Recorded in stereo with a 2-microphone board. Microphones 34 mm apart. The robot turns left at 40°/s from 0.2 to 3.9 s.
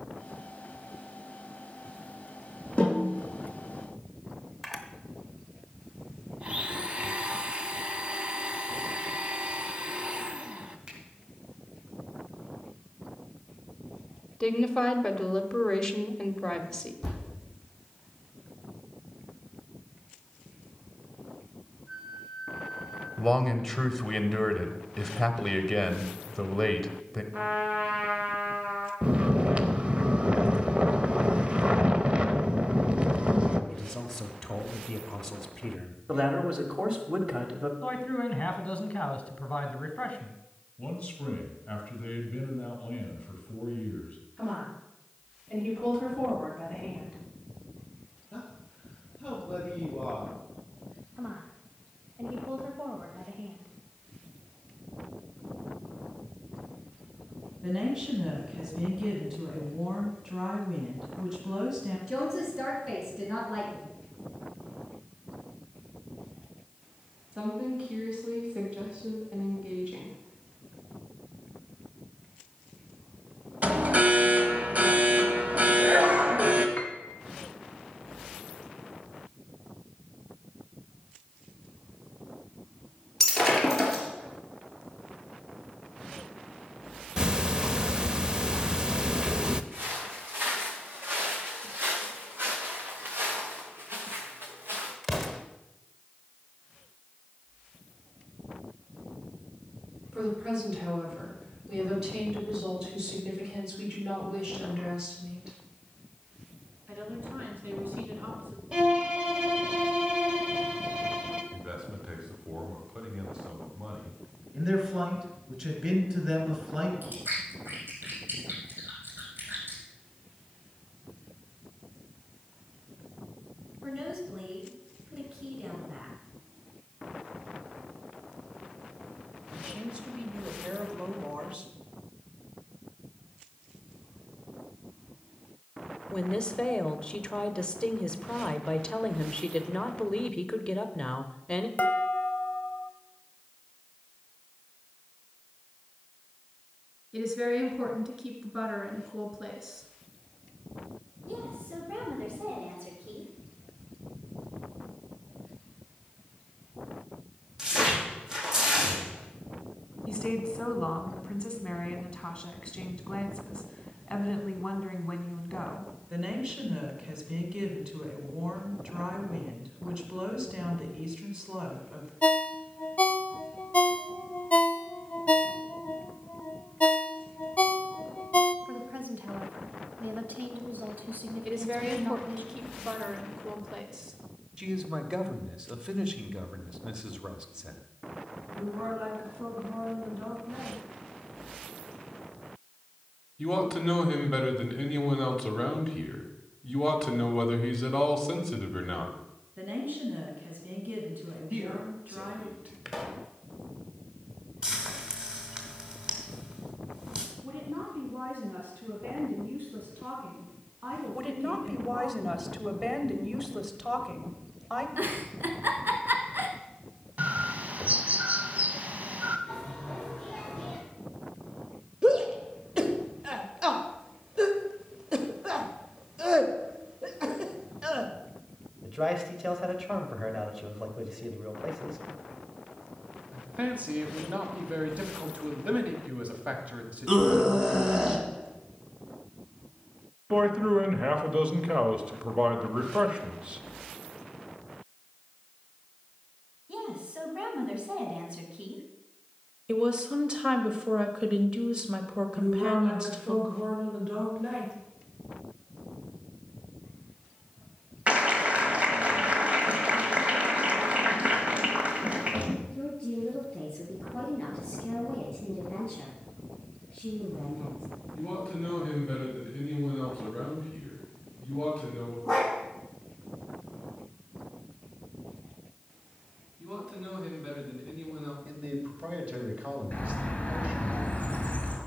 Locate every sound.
2.8 s a snare drum: 35° left (ahead or behind), 6.5 m; by 3.1 s 25° left (ahead or behind), 6.5 m
4.6 s a camera shutter: 5° right (ahead or behind), 1.0 m
6.4 s a blender: 25° right (ahead or behind), 0.8 m
10.9 s a finger snap: 25° right (ahead or behind), 3.5 m
14.4 s a woman speaking: 15° left (ahead or behind), 1.1 m
17.0 s a thud: centre (ahead or behind), 6 m
21.9 s a flute: 25° right (ahead or behind), 1.8 m
23.2 s a man speaking: 5° left (ahead or behind), 1.1 m
27.3 s a trumpet: 50° right (ahead or behind), 3 m
29.0 s snoring: 35° right (ahead or behind), 0.6 m
33.7 s a man speaking: 10° left (ahead or behind), 0.9 m
36.1 s a man speaking: 25° right (ahead or behind), 1.6 m
37.8 s a man speaking: 30° left (ahead or behind), 1.1 m
40.8 s a man speaking: 25° left (ahead or behind), 2 m
44.4 s a woman speaking: 5° right (ahead or behind), 6 m
48.3 s a man speaking: 25° left (ahead or behind), 7 m
51.2 s a woman speaking: 45° right (ahead or behind), 1.2 m
57.6 s a woman speaking: 15° right (ahead or behind), 2.5 m
62.1 s a woman speaking: 15° right (ahead or behind), 4 m
67.3 s a woman speaking: 30° right (ahead or behind), 2.5 m
73.6 s an alarm: 45° right (ahead or behind), 1.0 m
76.8 s a piano: 40° left (ahead or behind), 0.7 m
83.2 s breaking glass: 5° left (ahead or behind), 3 m
87.2 s ticking: 20° right (ahead or behind), 0.5 m
89.7 s footsteps: 55° right (ahead or behind), 5 m; by 94.9 s 85° right, 3 m
95.0 s an explosion: centre (ahead or behind), 1.3 m
100.1 s a woman speaking: 20° right (ahead or behind), 6 m
106.9 s a woman speaking: 70° right (ahead or behind), 3.5 m
108.7 s a violin: 25° right (ahead or behind), 1.3 m
111.5 s a man speaking: 25° right (ahead or behind), 1.7 m
114.5 s a man speaking: 25° right (ahead or behind), 3 m
117.0 s chewing: 80° right, 4.5 m
123.8 s a woman speaking: 30° right (ahead or behind), 4 m
129.5 s a man speaking: 25° right (ahead or behind), 1.5 m
136.1 s a woman speaking: 25° left (ahead or behind), 0.9 m
141.8 s dishes clattering: 45° left (ahead or behind), 0.9 m
147.1 s a woman speaking: 10° right (ahead or behind), 2.5 m
151.3 s a woman speaking: 65° right (ahead or behind), 5.5 m
157.6 s tearing paper: 15° right (ahead or behind), 4.5 m
160.1 s a woman speaking: 20° left (ahead or behind), 1.3 m
166.1 s a woman speaking: 25° right (ahead or behind), 2 m
172.2 s a ringtone: 40° left (ahead or behind), 0.5 m
178.7 s a woman speaking: 55° right (ahead or behind), 1.5 m
181.4 s a woman speaking: 15° right (ahead or behind), 1.3 m
184.6 s a man speaking: 20° right (ahead or behind), 1.0 m
188.5 s a woman speaking: 55° right (ahead or behind), 3 m
193.4 s a man speaking: 5° left (ahead or behind), 1.6 m
199.6 s a woman speaking: 65° right (ahead or behind), 3.5 m
201.5 s a man speaking: 45° right (ahead or behind), 3 m
202.8 s a pop: 5° right (ahead or behind), 1.2 m
204.6 s frying: 20° right (ahead or behind), 1.9 m
207.4 s a woman speaking: 65° right (ahead or behind), 3.5 m
211.1 s a woman speaking: centre (ahead or behind), 1.3 m
215.0 s a giggle: 75° right (ahead or behind), 1.2 m
217.2 s a bird: 50° right (ahead or behind), 0.8 m
219.5 s a bell: 25° left (ahead or behind), 5.5 m
222.0 s a shout: 20° right (ahead or behind), 1.0 m
228.8 s a man speaking: 10° right (ahead or behind), 1.6 m
233.3 s a man speaking: 40° right (ahead or behind), 1.4 m
237.1 s a scream: 20° right (ahead or behind), 2.5 m
240.3 s a man speaking: 30° right (ahead or behind), 1.0 m
246.7 s a woman speaking: 30° right (ahead or behind), 2.5 m
249.7 s a woman speaking: 25° right (ahead or behind), 1.3 m
252.3 s a woman speaking: 35° right (ahead or behind), 4 m
258.1 s a clap: 40° right (ahead or behind), 1.5 m
262.7 s a woman speaking: 25° left (ahead or behind), 6.5 m
268.1 s a man speaking: 15° left (ahead or behind), 6.5 m
272.2 s a dog barking: centre (ahead or behind), 6.5 m
276.6 s a man speaking: 20° right (ahead or behind), 4 m
278.4 s a man speaking: 40° right (ahead or behind), 2.0 m
279.9 s a bird: 35° left (ahead or behind), 2 m